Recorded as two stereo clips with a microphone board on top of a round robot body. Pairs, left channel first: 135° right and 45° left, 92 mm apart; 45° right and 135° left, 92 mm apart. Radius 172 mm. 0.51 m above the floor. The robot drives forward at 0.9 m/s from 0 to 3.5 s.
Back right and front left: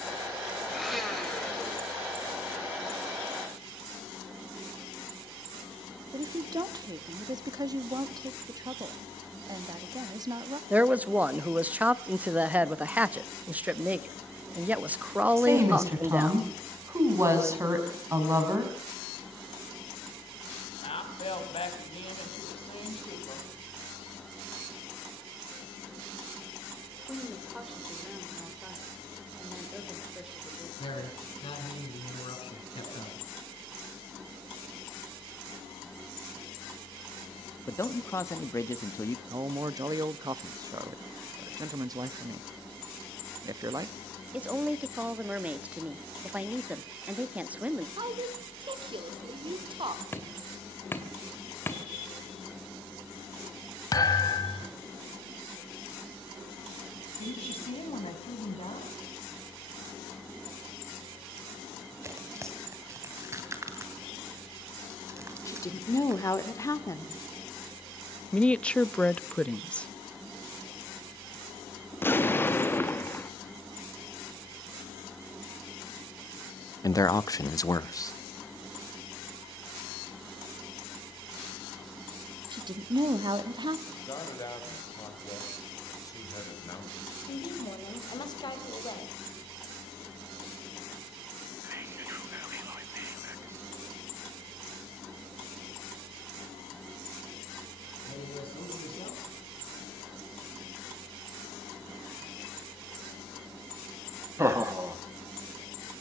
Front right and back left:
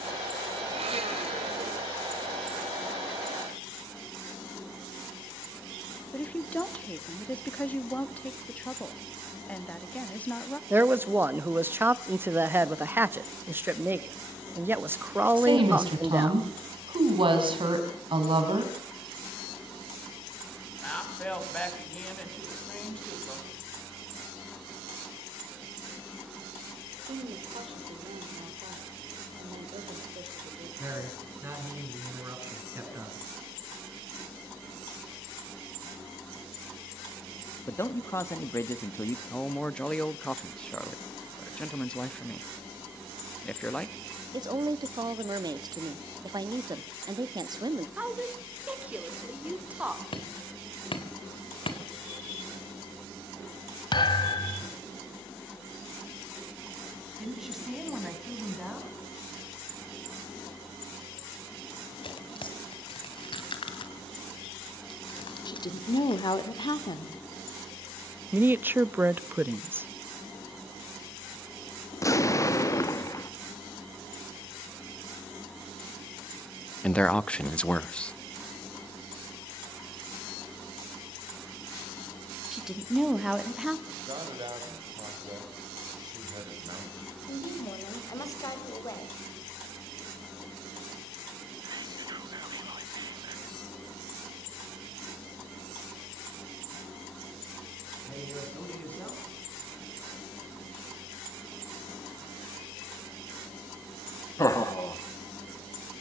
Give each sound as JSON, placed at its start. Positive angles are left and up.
{"t": 0.7, "sound": "a blender", "azimuth_deg": 130, "distance_m": 2.5}
{"t": 6.1, "sound": "a woman speaking", "azimuth_deg": 25, "distance_m": 1.5}
{"t": 10.7, "sound": "a man speaking", "azimuth_deg": 100, "distance_m": 0.9}
{"t": 15.4, "sound": "a woman speaking", "azimuth_deg": 105, "distance_m": 4.5}
{"t": 20.8, "sound": "a woman speaking", "azimuth_deg": -125, "distance_m": 4.5}
{"t": 26.9, "sound": "a woman speaking", "azimuth_deg": 130, "distance_m": 2.5}
{"t": 30.8, "sound": "a man speaking", "azimuth_deg": -160, "distance_m": 6.5}
{"t": 37.7, "sound": "a man speaking", "azimuth_deg": -95, "distance_m": 1.0}
{"t": 39.3, "sound": "a man speaking", "azimuth_deg": 30, "distance_m": 0.8}
{"t": 44.3, "sound": "a woman speaking", "azimuth_deg": 115, "distance_m": 1.1}
{"t": 48.0, "sound": "a woman speaking", "azimuth_deg": 60, "distance_m": 2.0}
{"t": 50.1, "sound": "hammering", "azimuth_deg": -70, "distance_m": 2.5}
{"t": 53.9, "sound": "a thud", "azimuth_deg": -85, "distance_m": 1.7}
{"t": 57.2, "sound": "a woman speaking", "azimuth_deg": -140, "distance_m": 5.0}
{"t": 62.0, "sound": "tearing paper", "azimuth_deg": -15, "distance_m": 2.5}
{"t": 65.5, "sound": "a woman speaking", "azimuth_deg": -80, "distance_m": 1.6}
{"t": 68.3, "sound": "a woman speaking", "azimuth_deg": 165, "distance_m": 0.6}
{"t": 71.9, "sound": "an explosion", "azimuth_deg": -80, "distance_m": 1.7}
{"t": 76.8, "sound": "a man speaking", "azimuth_deg": -115, "distance_m": 0.8}
{"t": 82.5, "sound": "a woman speaking", "azimuth_deg": 55, "distance_m": 1.6}
{"t": 83.9, "sound": "a man speaking", "azimuth_deg": 175, "distance_m": 4.5}
{"t": 87.3, "sound": "a woman speaking", "azimuth_deg": -95, "distance_m": 3.5}
{"t": 91.6, "sound": "whispering", "azimuth_deg": 105, "distance_m": 1.1}
{"t": 98.1, "sound": "a man speaking", "azimuth_deg": -120, "distance_m": 5.5}
{"t": 104.4, "sound": "laughter", "azimuth_deg": -5, "distance_m": 1.7}